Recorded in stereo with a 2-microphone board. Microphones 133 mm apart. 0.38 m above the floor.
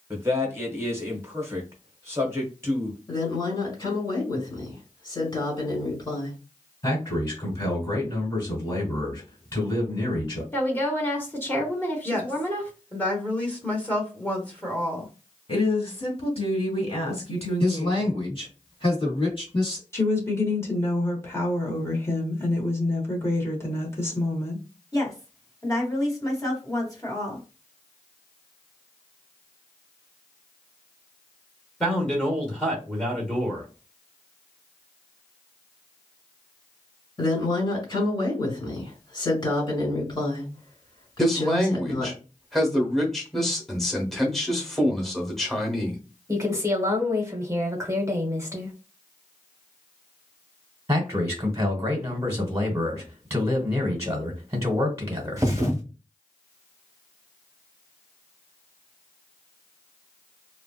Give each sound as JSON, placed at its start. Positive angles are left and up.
{"t": 0.1, "sound": "a man speaking", "side_deg": -20, "distance_m": 0.9}
{"t": 3.1, "sound": "a woman speaking", "side_deg": 30, "distance_m": 1.9}
{"t": 6.8, "sound": "a man speaking", "side_deg": 25, "distance_m": 2.0}
{"t": 10.5, "sound": "a woman speaking", "side_deg": 15, "distance_m": 0.9}
{"t": 12.1, "sound": "a woman speaking", "side_deg": 10, "distance_m": 1.3}
{"t": 15.5, "sound": "a woman speaking", "side_deg": 45, "distance_m": 1.8}
{"t": 17.6, "sound": "a man speaking", "side_deg": 40, "distance_m": 1.7}
{"t": 19.9, "sound": "a woman speaking", "side_deg": 20, "distance_m": 1.0}
{"t": 24.9, "sound": "a woman speaking", "side_deg": 25, "distance_m": 1.5}
{"t": 31.8, "sound": "a man speaking", "side_deg": 5, "distance_m": 1.4}
{"t": 37.2, "sound": "a woman speaking", "side_deg": 30, "distance_m": 1.9}
{"t": 41.2, "sound": "a man speaking", "side_deg": 0, "distance_m": 1.1}
{"t": 46.3, "sound": "a woman speaking", "side_deg": -20, "distance_m": 0.8}
{"t": 50.9, "sound": "a man speaking", "side_deg": -25, "distance_m": 0.9}
{"t": 55.4, "sound": "a thud", "side_deg": -25, "distance_m": 0.8}